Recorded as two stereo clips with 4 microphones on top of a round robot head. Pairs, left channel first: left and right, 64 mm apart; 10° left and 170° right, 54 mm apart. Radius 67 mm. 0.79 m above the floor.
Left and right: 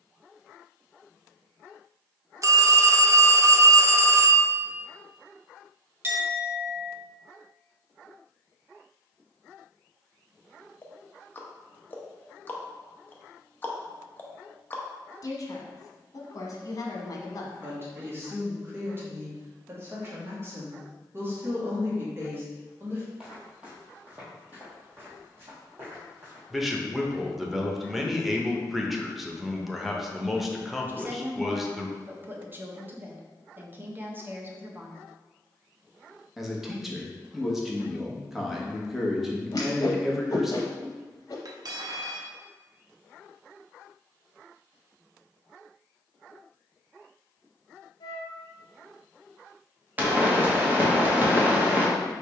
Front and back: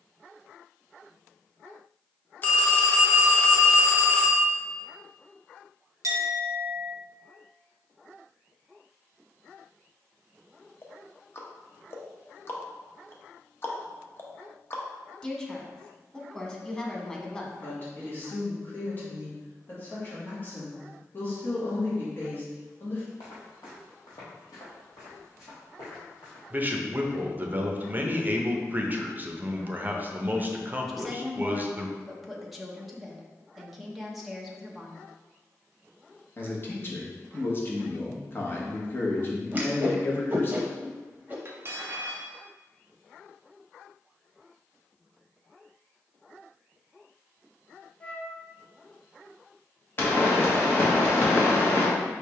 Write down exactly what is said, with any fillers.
Dear Charles, of course you have heard my beloved. But it is soon clear to me that such a maxim will still only be based on the Bishop Whipple developed many able preachers, of whom perhaps the most accomplished she said no was more, the but put the children to bed, then came downstairs with her bonnet. As a teacher, he was genial, kind, encouraging, and in every respect.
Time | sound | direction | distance
2.4 | a phone ringing | 50° right | 0.6 m
6.0 | a clink | 145° right | 1.1 m
10.8 | ticking | 35° left | 0.9 m
15.2 | a woman speaking | 85° left | 1.2 m
17.6 | a woman speaking | 40° right | 1.6 m
23.2 | footsteps | 10° right | 1.4 m
26.5 | a man speaking | 175° right | 0.8 m
30.9 | a woman speaking | 80° right | 0.9 m
36.4 | a man speaking | 5° right | 1.1 m
39.5 | a whoosh | 135° left | 0.7 m
41.5 | cutlery clinking | 115° right | 0.5 m
48.0 | a flute | 80° left | 0.6 m
50.0 | a pop | 30° right | 1.4 m